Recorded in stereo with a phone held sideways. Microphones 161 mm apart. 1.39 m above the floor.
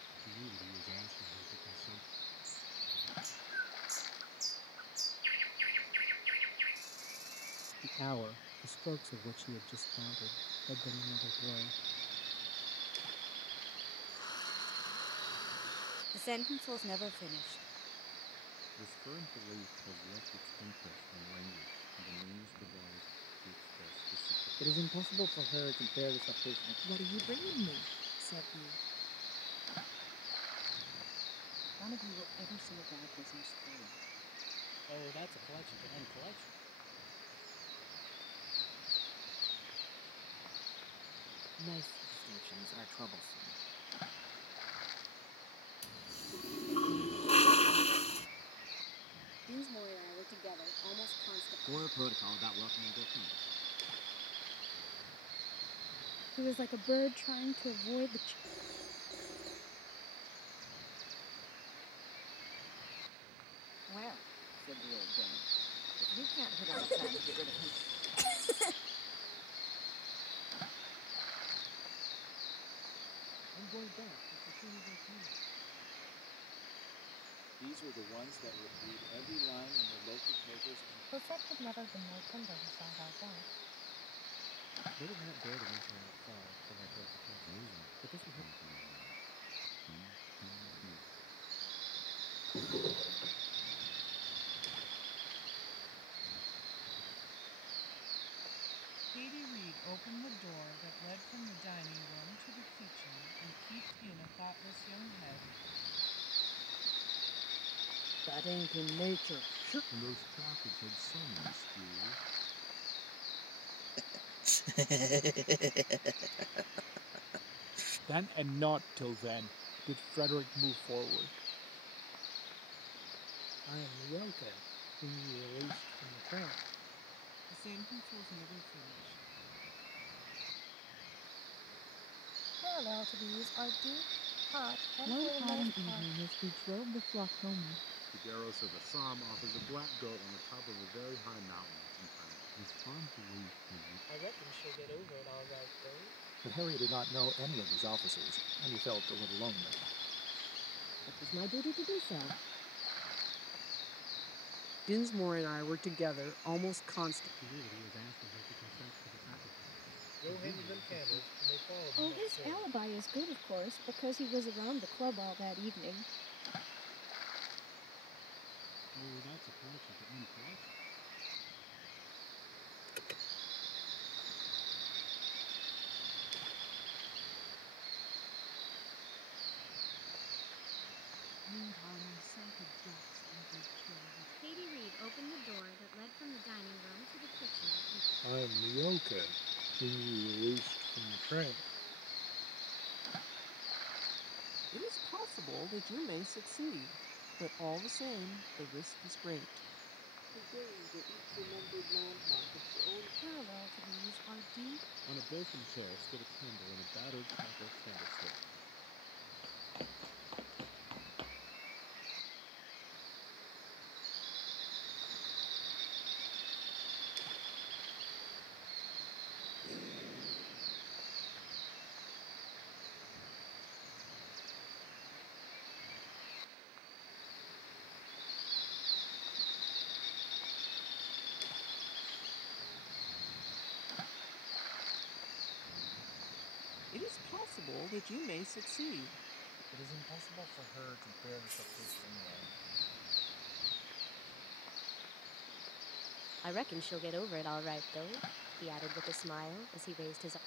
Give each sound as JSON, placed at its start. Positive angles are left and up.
{"t": 0.2, "sound": "a man speaking", "side_deg": -45}
{"t": 2.1, "sound": "a bird", "side_deg": -25}
{"t": 7.8, "sound": "a man speaking", "side_deg": 40}
{"t": 14.1, "sound": "a scream", "side_deg": 25}
{"t": 16.1, "sound": "a woman speaking", "side_deg": 0}
{"t": 18.8, "sound": "a man speaking", "side_deg": -30}
{"t": 24.6, "sound": "a man speaking", "side_deg": 60}
{"t": 26.8, "sound": "a woman speaking", "side_deg": 65}
{"t": 31.8, "sound": "a woman speaking", "side_deg": 5}
{"t": 34.9, "sound": "a man speaking", "side_deg": 50}
{"t": 41.6, "sound": "a man speaking", "side_deg": -10}
{"t": 45.8, "sound": "a toilet flushing", "side_deg": 40}
{"t": 49.5, "sound": "a woman speaking", "side_deg": 45}
{"t": 51.7, "sound": "a man speaking", "side_deg": -40}
{"t": 56.4, "sound": "a woman speaking", "side_deg": 55}
{"t": 58.4, "sound": "a phone ringing", "side_deg": -40}
{"t": 63.9, "sound": "a man speaking", "side_deg": 10}
{"t": 66.7, "sound": "a cough", "side_deg": 20}
{"t": 73.5, "sound": "a man speaking", "side_deg": 55}
{"t": 77.6, "sound": "a man speaking", "side_deg": 35}
{"t": 81.1, "sound": "a woman speaking", "side_deg": -20}
{"t": 85.0, "sound": "a man speaking", "side_deg": 10}
{"t": 87.4, "sound": "a man speaking", "side_deg": 65}
{"t": 92.5, "sound": "a drawer", "side_deg": 40}
{"t": 99.1, "sound": "a woman speaking", "side_deg": 55}
{"t": 108.3, "sound": "a woman speaking", "side_deg": 20}
{"t": 109.9, "sound": "a man speaking", "side_deg": -20}
{"t": 114.0, "sound": "laughter", "side_deg": -70}
{"t": 118.1, "sound": "a man speaking", "side_deg": -30}
{"t": 123.7, "sound": "a man speaking", "side_deg": 80}
{"t": 127.5, "sound": "a woman speaking", "side_deg": 45}
{"t": 132.6, "sound": "a woman speaking", "side_deg": -20}
{"t": 135.1, "sound": "a woman speaking", "side_deg": -35}
{"t": 138.1, "sound": "a man speaking", "side_deg": -25}
{"t": 142.6, "sound": "a man speaking", "side_deg": 35}
{"t": 144.1, "sound": "a woman speaking", "side_deg": 45}
{"t": 146.4, "sound": "a man speaking", "side_deg": -20}
{"t": 151.1, "sound": "a woman speaking", "side_deg": 30}
{"t": 154.9, "sound": "a woman speaking", "side_deg": 0}
{"t": 157.4, "sound": "a man speaking", "side_deg": 15}
{"t": 160.2, "sound": "a man speaking", "side_deg": 85}
{"t": 162.0, "sound": "a woman speaking", "side_deg": -50}
{"t": 168.9, "sound": "a man speaking", "side_deg": 40}
{"t": 172.9, "sound": "an alarm", "side_deg": -80}
{"t": 181.5, "sound": "a woman speaking", "side_deg": 5}
{"t": 184.4, "sound": "a woman speaking", "side_deg": -10}
{"t": 188.2, "sound": "a man speaking", "side_deg": -80}
{"t": 194.7, "sound": "a woman speaking", "side_deg": -25}
{"t": 200.3, "sound": "a woman speaking", "side_deg": -55}
{"t": 203.2, "sound": "a woman speaking", "side_deg": 0}
{"t": 205.0, "sound": "a man speaking", "side_deg": 35}
{"t": 209.4, "sound": "running footsteps", "side_deg": -40}
{"t": 219.6, "sound": "an explosion", "side_deg": -50}
{"t": 236.9, "sound": "a woman speaking", "side_deg": 50}
{"t": 239.7, "sound": "a man speaking", "side_deg": 20}
{"t": 241.5, "sound": "tearing paper", "side_deg": 55}
{"t": 246.4, "sound": "a woman speaking", "side_deg": 5}